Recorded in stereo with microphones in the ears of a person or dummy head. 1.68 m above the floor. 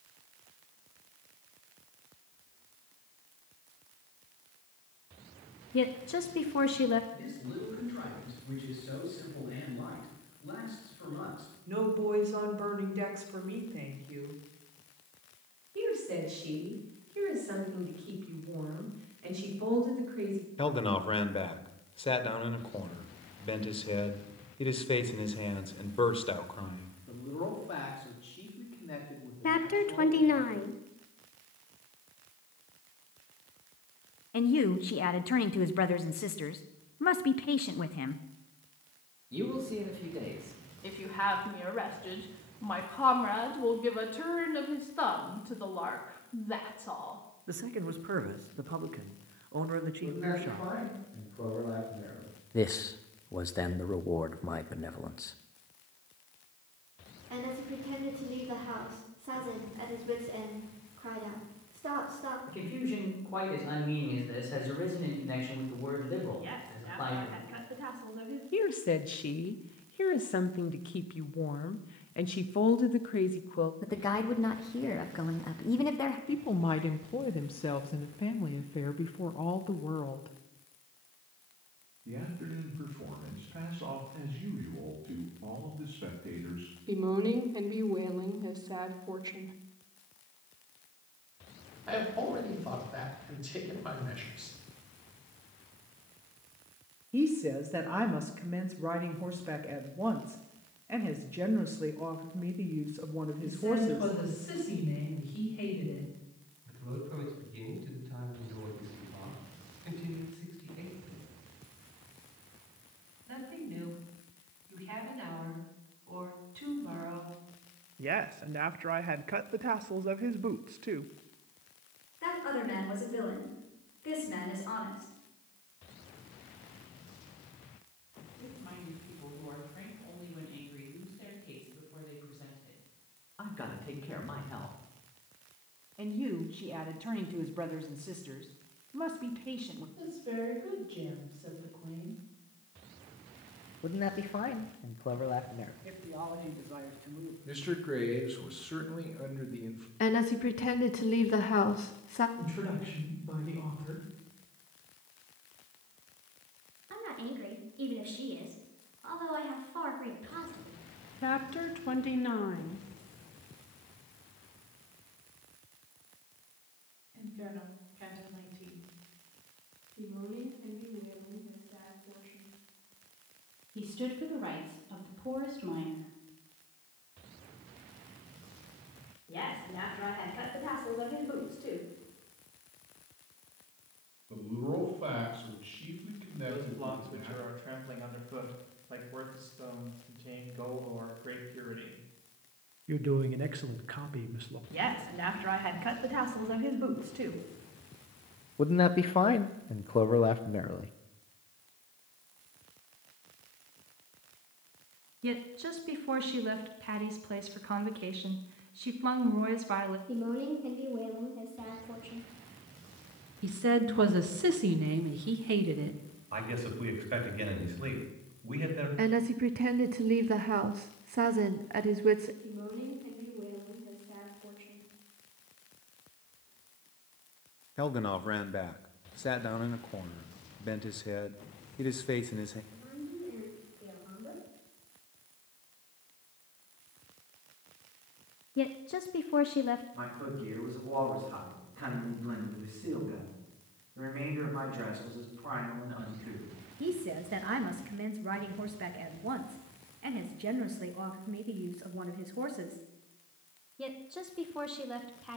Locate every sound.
5.7 s a woman speaking: 65° left (ahead or behind), 1.2 m
7.1 s a man speaking: 65° left (ahead or behind), 8.5 m
11.7 s a woman speaking: 55° right (ahead or behind), 3.5 m
15.8 s a woman speaking: 70° right (ahead or behind), 6.5 m
20.6 s a man speaking: 25° left (ahead or behind), 1.3 m
27.1 s a man speaking: 35° left (ahead or behind), 3.5 m
29.4 s a woman speaking: 50° left (ahead or behind), 1.3 m
34.3 s a woman speaking: 50° left (ahead or behind), 1.0 m
39.3 s a man speaking: 15° right (ahead or behind), 2.5 m
40.8 s a woman speaking: 10° left (ahead or behind), 2.5 m
47.5 s a man speaking: 55° right (ahead or behind), 0.9 m
50.0 s a man speaking: 10° left (ahead or behind), 6 m
52.5 s a man speaking: 15° left (ahead or behind), 0.7 m
57.3 s a woman speaking: 40° right (ahead or behind), 3.5 m
62.5 s a man speaking: 15° left (ahead or behind), 5.5 m
66.4 s a woman speaking: 75° right (ahead or behind), 3 m
68.5 s a woman speaking: 40° left (ahead or behind), 0.8 m
73.8 s a woman speaking: 20° left (ahead or behind), 1.0 m
76.3 s a woman speaking: 30° left (ahead or behind), 0.8 m
82.0 s a man speaking: 60° right (ahead or behind), 2.5 m
86.9 s a woman speaking: 20° right (ahead or behind), 1.6 m
91.9 s a man speaking: 5° right (ahead or behind), 4 m
97.1 s a woman speaking: 10° right (ahead or behind), 1.1 m
103.4 s a woman speaking: 50° left (ahead or behind), 9 m
106.7 s a man speaking: 60° right (ahead or behind), 10 m
113.3 s a woman speaking: 75° right (ahead or behind), 9 m
118.0 s a woman speaking: 45° right (ahead or behind), 0.6 m
122.2 s a woman speaking: 50° left (ahead or behind), 6 m
128.4 s a woman speaking: 20° left (ahead or behind), 8 m
133.4 s a man speaking: 10° left (ahead or behind), 2.5 m
136.0 s a woman speaking: 20° right (ahead or behind), 1.4 m
140.0 s a woman speaking: 25° right (ahead or behind), 7 m
143.8 s a man speaking: 45° left (ahead or behind), 0.8 m
145.8 s a man speaking: 45° right (ahead or behind), 2 m
147.4 s a man speaking: centre (ahead or behind), 1.9 m
150.0 s a woman speaking: 40° left (ahead or behind), 1.2 m
152.4 s a man speaking: 10° left (ahead or behind), 5.5 m
156.9 s a woman speaking: 60° right (ahead or behind), 3.5 m
161.2 s a woman speaking: 40° left (ahead or behind), 1.4 m
167.1 s a woman speaking: 60° right (ahead or behind), 5 m
170.0 s a woman speaking: 65° right (ahead or behind), 5.5 m
173.8 s a woman speaking: 30° right (ahead or behind), 4 m
179.3 s a woman speaking: 25° left (ahead or behind), 6 m
184.3 s a man speaking: 45° right (ahead or behind), 3.5 m
186.5 s a man speaking: 30° right (ahead or behind), 2.5 m
192.9 s a man speaking: 50° right (ahead or behind), 1.2 m
194.7 s a woman speaking: 65° right (ahead or behind), 2.5 m
198.6 s a man speaking: 30° left (ahead or behind), 0.5 m
205.2 s a woman speaking: 60° right (ahead or behind), 1.5 m
210.1 s a woman speaking: 15° right (ahead or behind), 3.5 m
213.4 s a woman speaking: 65° right (ahead or behind), 1.4 m
216.3 s a man speaking: 45° right (ahead or behind), 3.5 m
219.0 s a woman speaking: 50° right (ahead or behind), 0.6 m
222.4 s a woman speaking: 85° right, 7 m
227.8 s a man speaking: 25° left (ahead or behind), 0.6 m
232.7 s a woman speaking: 15° right (ahead or behind), 8 m
238.6 s a woman speaking: 60° left (ahead or behind), 0.7 m
239.9 s a man speaking: 55° right (ahead or behind), 8.5 m
246.8 s a woman speaking: 55° right (ahead or behind), 1.7 m
253.8 s a woman speaking: 5° right (ahead or behind), 1.6 m